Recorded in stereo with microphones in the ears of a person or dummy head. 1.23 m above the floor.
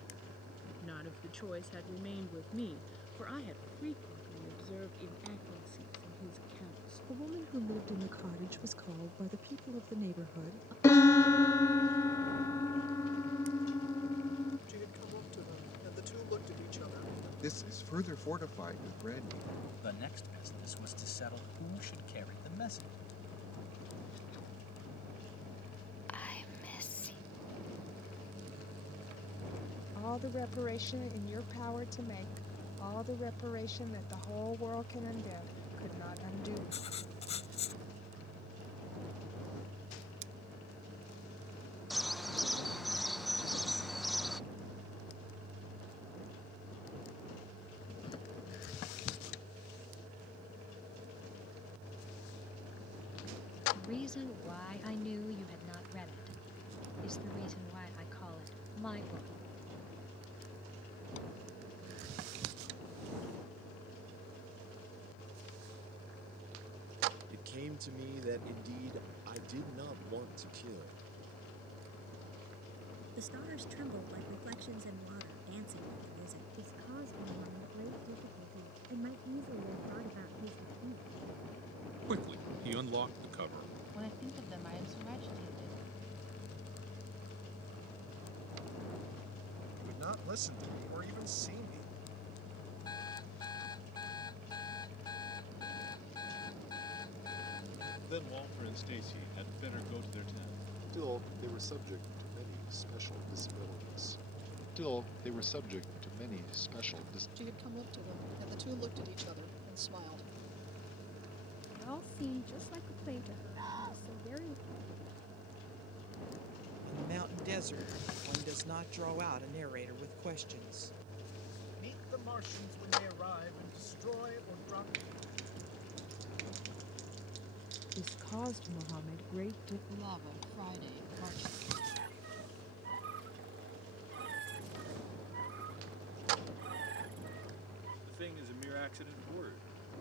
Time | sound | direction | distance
0.8 | a woman speaking | 5° left (ahead or behind) | ?
7.1 | a woman speaking | 15° right (ahead or behind) | ?
10.8 | a piano | 15° left (ahead or behind) | ?
14.7 | a woman speaking | 70° left (ahead or behind) | ?
17.4 | a man speaking | 20° left (ahead or behind) | ?
19.8 | a man speaking | 60° left (ahead or behind) | ?
26.1 | whispering | 5° left (ahead or behind) | ?
29.9 | a woman speaking | 20° left (ahead or behind) | ?
36.7 | writing | 40° left (ahead or behind) | ?
40.2 | scissors | 70° right (ahead or behind) | ?
41.9 | a bird | centre (ahead or behind) | ?
48.0 | a door slam | 35° left (ahead or behind) | ?
53.7 | a woman speaking | 5° left (ahead or behind) | ?
67.3 | a man speaking | 50° right (ahead or behind) | ?
73.2 | a woman speaking | 75° right (ahead or behind) | ?
76.6 | a woman speaking | 55° right (ahead or behind) | ?
82.1 | a man speaking | 60° right (ahead or behind) | ?
83.9 | a woman speaking | 5° right (ahead or behind) | ?
89.8 | a man speaking | 70° right (ahead or behind) | ?
92.8 | an alarm clock | 25° left (ahead or behind) | ?
98.1 | a man speaking | 35° left (ahead or behind) | ?
100.9 | a man speaking | 15° right (ahead or behind) | ?
104.8 | a man speaking | 5° left (ahead or behind) | ?
107.4 | a woman speaking | 35° right (ahead or behind) | ?
111.8 | a woman speaking | 5° left (ahead or behind) | ?
113.5 | a scream | 25° right (ahead or behind) | ?
116.8 | a man speaking | 45° right (ahead or behind) | ?
121.8 | a man speaking | 85° left | ?
124.9 | frying | 60° right (ahead or behind) | ?
128.0 | a woman speaking | 5° left (ahead or behind) | ?
129.9 | a woman speaking | 35° right (ahead or behind) | ?
131.7 | a squeak | 75° right (ahead or behind) | ?
138.1 | a man speaking | 60° right (ahead or behind) | ?